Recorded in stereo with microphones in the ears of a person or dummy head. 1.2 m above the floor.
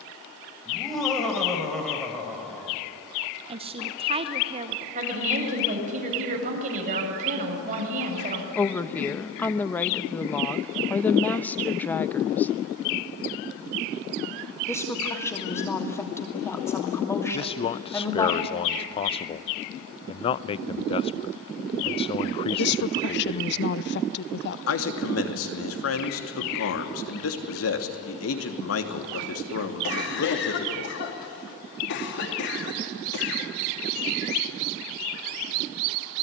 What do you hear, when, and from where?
0.7 s laughter: 10° left (ahead or behind), 5 m
3.5 s a woman speaking: 30° right (ahead or behind), 1.1 m
5.0 s a woman speaking: 40° right (ahead or behind), 7.5 m
8.6 s a woman speaking: 15° left (ahead or behind), 0.8 m
14.7 s a woman speaking: 10° left (ahead or behind), 3 m
17.3 s a man speaking: 25° left (ahead or behind), 0.6 m
22.6 s a woman speaking: 55° left (ahead or behind), 0.8 m
24.7 s a man speaking: 70° left (ahead or behind), 3 m
29.8 s a cough: 55° left (ahead or behind), 2.5 m